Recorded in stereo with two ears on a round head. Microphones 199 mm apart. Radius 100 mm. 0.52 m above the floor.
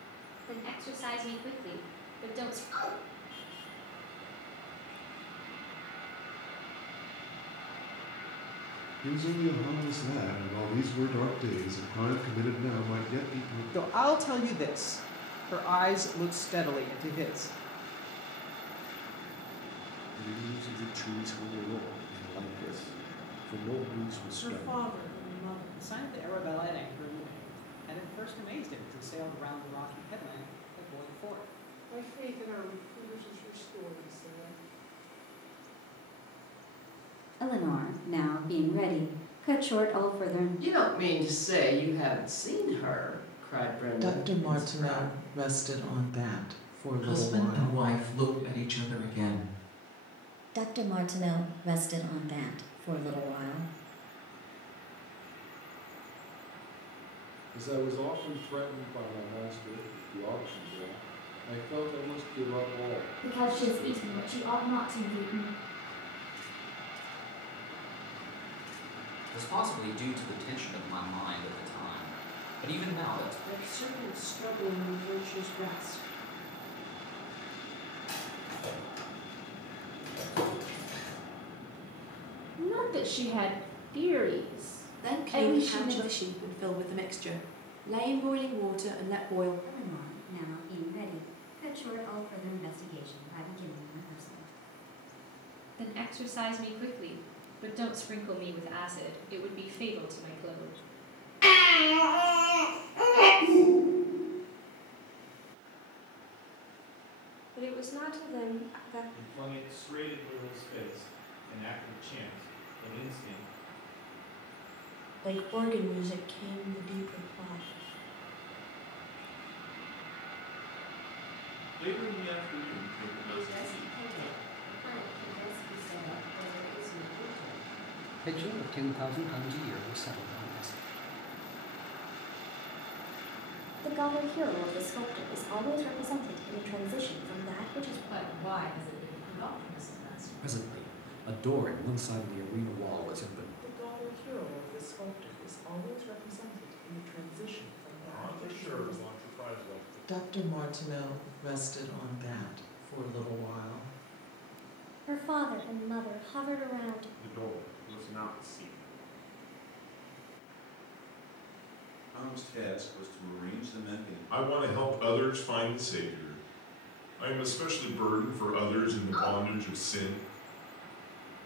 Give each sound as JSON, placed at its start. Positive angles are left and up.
{"t": 0.5, "sound": "a woman speaking", "side_deg": 20, "distance_m": 1.9}
{"t": 2.7, "sound": "a woman speaking", "side_deg": 65, "distance_m": 2.5}
{"t": 9.0, "sound": "a man speaking", "side_deg": 40, "distance_m": 0.9}
{"t": 13.7, "sound": "a woman speaking", "side_deg": 10, "distance_m": 0.6}
{"t": 20.2, "sound": "a man speaking", "side_deg": 15, "distance_m": 0.7}
{"t": 24.4, "sound": "a woman speaking", "side_deg": 40, "distance_m": 1.1}
{"t": 25.8, "sound": "a man speaking", "side_deg": 25, "distance_m": 1.1}
{"t": 31.9, "sound": "a woman speaking", "side_deg": -15, "distance_m": 1.7}
{"t": 37.4, "sound": "a woman speaking", "side_deg": 20, "distance_m": 1.1}
{"t": 40.6, "sound": "a woman speaking", "side_deg": 55, "distance_m": 2.0}
{"t": 44.0, "sound": "a woman speaking", "side_deg": -20, "distance_m": 0.7}
{"t": 47.0, "sound": "a woman speaking", "side_deg": 70, "distance_m": 3.5}
{"t": 50.5, "sound": "a woman speaking", "side_deg": -35, "distance_m": 0.8}
{"t": 57.5, "sound": "a man speaking", "side_deg": -30, "distance_m": 1.0}
{"t": 63.2, "sound": "a woman speaking", "side_deg": 65, "distance_m": 2.5}
{"t": 69.3, "sound": "a man speaking", "side_deg": 40, "distance_m": 2.0}
{"t": 73.5, "sound": "a woman speaking", "side_deg": 65, "distance_m": 3.5}
{"t": 78.1, "sound": "a rattle", "side_deg": 50, "distance_m": 2.5}
{"t": 82.6, "sound": "a woman speaking", "side_deg": -20, "distance_m": 0.7}
{"t": 85.0, "sound": "a woman speaking", "side_deg": -40, "distance_m": 1.1}
{"t": 89.7, "sound": "a woman speaking", "side_deg": 50, "distance_m": 2.5}
{"t": 95.8, "sound": "a woman speaking", "side_deg": -35, "distance_m": 1.0}
{"t": 101.4, "sound": "a baby crying", "side_deg": 80, "distance_m": 3.5}
{"t": 103.4, "sound": "a shout", "side_deg": 75, "distance_m": 3.5}
{"t": 107.6, "sound": "a woman speaking", "side_deg": 20, "distance_m": 1.8}
{"t": 109.1, "sound": "a man speaking", "side_deg": 65, "distance_m": 2.0}
{"t": 115.2, "sound": "a woman speaking", "side_deg": 5, "distance_m": 1.7}
{"t": 121.8, "sound": "a man speaking", "side_deg": 65, "distance_m": 3.0}
{"t": 123.3, "sound": "a woman speaking", "side_deg": 60, "distance_m": 2.5}
{"t": 128.2, "sound": "a man speaking", "side_deg": -5, "distance_m": 0.9}
{"t": 133.8, "sound": "a woman speaking", "side_deg": -10, "distance_m": 1.5}
{"t": 138.1, "sound": "a woman speaking", "side_deg": 65, "distance_m": 2.0}
{"t": 140.4, "sound": "a man speaking", "side_deg": -45, "distance_m": 0.9}
{"t": 143.6, "sound": "a woman speaking", "side_deg": -5, "distance_m": 1.8}
{"t": 148.0, "sound": "a man speaking", "side_deg": 25, "distance_m": 1.9}
{"t": 150.1, "sound": "a woman speaking", "side_deg": 55, "distance_m": 1.7}
{"t": 155.1, "sound": "a woman speaking", "side_deg": -25, "distance_m": 0.7}
{"t": 157.2, "sound": "a man speaking", "side_deg": 45, "distance_m": 2.5}
{"t": 162.1, "sound": "a man speaking", "side_deg": 75, "distance_m": 3.5}
{"t": 164.3, "sound": "a man speaking", "side_deg": 65, "distance_m": 2.5}
{"t": 169.1, "sound": "a woman speaking", "side_deg": 60, "distance_m": 2.0}